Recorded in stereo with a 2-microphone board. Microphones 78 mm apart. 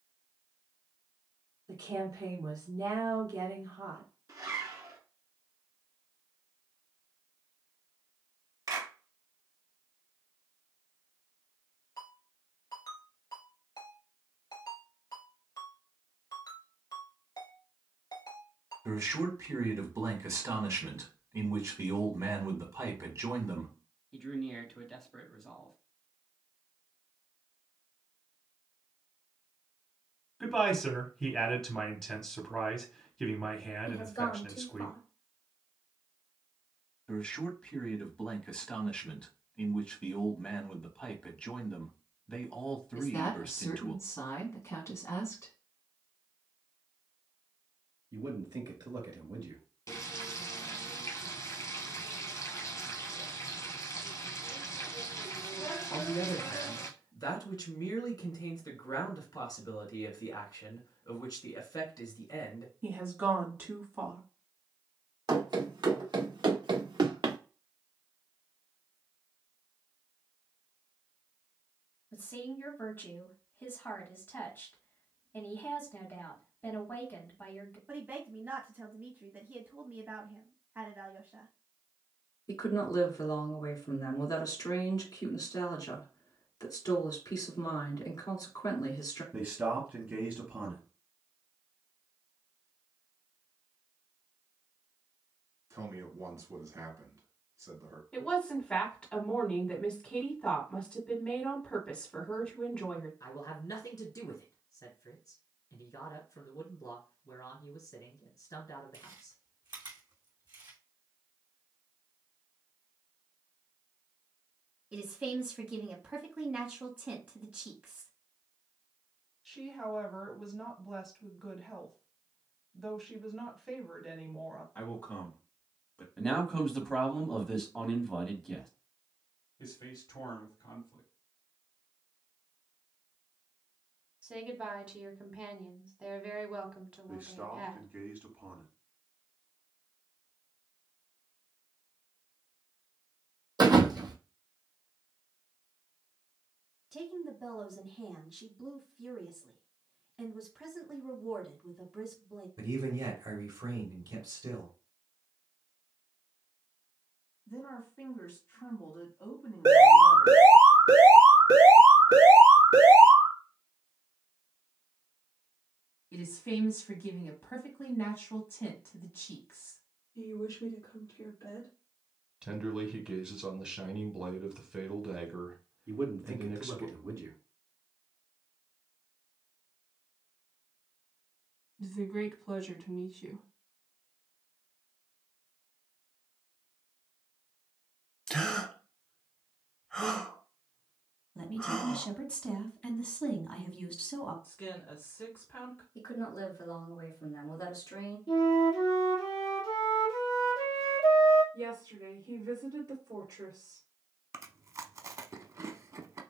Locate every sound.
1.7 s a woman speaking: 55° right (ahead or behind), 2.5 m
4.3 s a zipper: 55° right (ahead or behind), 1.5 m
8.7 s a clap: 55° right (ahead or behind), 2.5 m
12.0 s a ringtone: 65° left (ahead or behind), 2 m
18.9 s a man speaking: 45° right (ahead or behind), 1.6 m
24.1 s a man speaking: 5° left (ahead or behind), 1.1 m
30.4 s a man speaking: 10° left (ahead or behind), 1.0 m
33.9 s a woman speaking: 60° left (ahead or behind), 3 m
37.1 s a man speaking: 15° left (ahead or behind), 1.0 m
43.0 s a woman speaking: 40° left (ahead or behind), 2 m
48.1 s a man speaking: 65° right (ahead or behind), 3 m
49.9 s frying: 45° left (ahead or behind), 1.4 m
55.9 s a man speaking: 60° left (ahead or behind), 2.0 m
62.8 s a woman speaking: 30° right (ahead or behind), 1.4 m
65.3 s running footsteps: 75° right (ahead or behind), 2.5 m
72.1 s a woman speaking: 30° left (ahead or behind), 1.5 m
77.9 s a woman speaking: 25° right (ahead or behind), 1.1 m
82.5 s a woman speaking: 60° left (ahead or behind), 2 m
89.3 s a man speaking: 20° right (ahead or behind), 1.8 m
95.7 s a man speaking: 45° right (ahead or behind), 2.5 m
98.1 s a woman speaking: 15° left (ahead or behind), 1.4 m
103.2 s a man speaking: 55° left (ahead or behind), 2.5 m
108.9 s chewing: 85° right, 2.5 m
114.9 s a woman speaking: 20° right (ahead or behind), 1.3 m
119.5 s a woman speaking: centre (ahead or behind), 1.2 m
124.8 s a man speaking: 25° left (ahead or behind), 1.2 m
126.2 s a man speaking: 5° left (ahead or behind), 1.3 m
129.6 s a man speaking: 65° left (ahead or behind), 3 m
134.2 s a woman speaking: 15° right (ahead or behind), 1.4 m
137.1 s a man speaking: 20° right (ahead or behind), 1.6 m
143.6 s a thud: 65° right (ahead or behind), 1.2 m
146.9 s a woman speaking: 5° right (ahead or behind), 1.1 m
152.6 s a man speaking: 65° right (ahead or behind), 3 m
157.5 s a woman speaking: 35° left (ahead or behind), 1.4 m
159.7 s an alarm: 55° right (ahead or behind), 2.5 m
166.1 s a woman speaking: 30° left (ahead or behind), 1.1 m
170.2 s a woman speaking: 55° left (ahead or behind), 2 m
172.4 s a man speaking: 10° right (ahead or behind), 1.1 m
175.9 s a man speaking: 45° right (ahead or behind), 1.8 m
181.8 s a woman speaking: centre (ahead or behind), 1.2 m
188.3 s a gasp: 10° left (ahead or behind), 0.9 m
191.3 s a woman speaking: 15° left (ahead or behind), 1.8 m
194.4 s a woman speaking: 30° left (ahead or behind), 1.6 m
195.9 s a woman speaking: 55° left (ahead or behind), 2 m
198.3 s a flute: 85° left, 1.6 m
201.5 s a woman speaking: 60° right (ahead or behind), 2.5 m
204.3 s chewing: 45° right (ahead or behind), 0.6 m